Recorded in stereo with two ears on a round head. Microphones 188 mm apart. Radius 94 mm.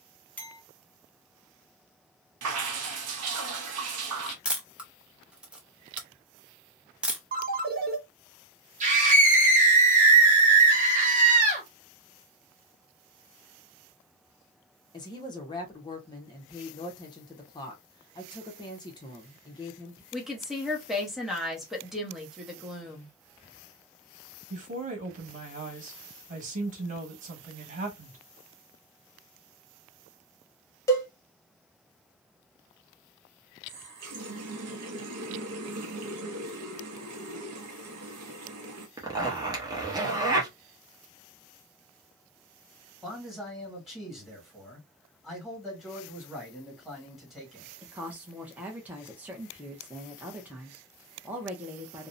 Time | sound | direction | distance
0.4 | a clink | 10° left (ahead or behind) | 1.0 m
2.4 | dripping | 85° right | 0.7 m
4.5 | a camera shutter | 5° right (ahead or behind) | 0.6 m
7.3 | a ringtone | 45° right (ahead or behind) | 1.0 m
8.8 | a scream | 35° right (ahead or behind) | 1.0 m
14.9 | a woman speaking | 20° left (ahead or behind) | 0.7 m
20.1 | a woman speaking | centre (ahead or behind) | 0.8 m
24.5 | a woman speaking | 35° right (ahead or behind) | 1.1 m
30.9 | a cowbell | 15° left (ahead or behind) | 0.6 m
33.7 | a running tap | 80° right | 0.6 m
39.0 | a zipper | 15° right (ahead or behind) | 0.7 m
43.0 | a man speaking | centre (ahead or behind) | 1.5 m
47.8 | a woman speaking | 10° right (ahead or behind) | 0.5 m